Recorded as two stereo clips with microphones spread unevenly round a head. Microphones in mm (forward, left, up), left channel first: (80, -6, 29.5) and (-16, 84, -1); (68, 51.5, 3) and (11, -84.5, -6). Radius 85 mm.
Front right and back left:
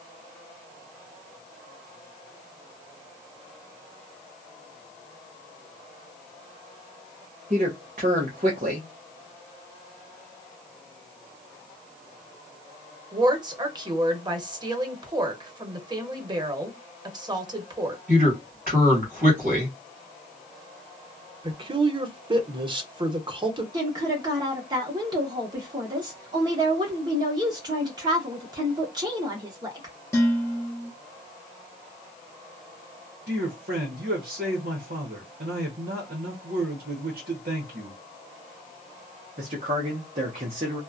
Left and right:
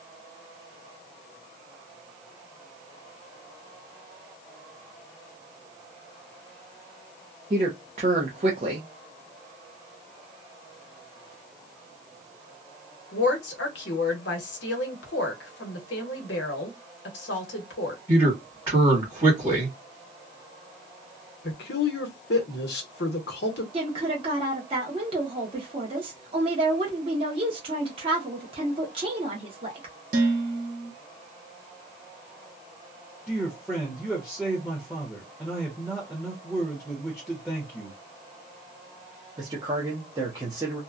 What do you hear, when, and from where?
7.5 s a man speaking: 165° right, 0.6 m
13.1 s a woman speaking: 75° left, 1.0 m
18.1 s a man speaking: straight behind, 1.7 m
21.4 s a man speaking: 80° left, 0.9 m
23.7 s a woman speaking: 170° right, 1.0 m
30.1 s dishes clattering: 105° right, 0.9 m
33.3 s a man speaking: 165° left, 0.9 m
39.4 s a man speaking: straight behind, 0.7 m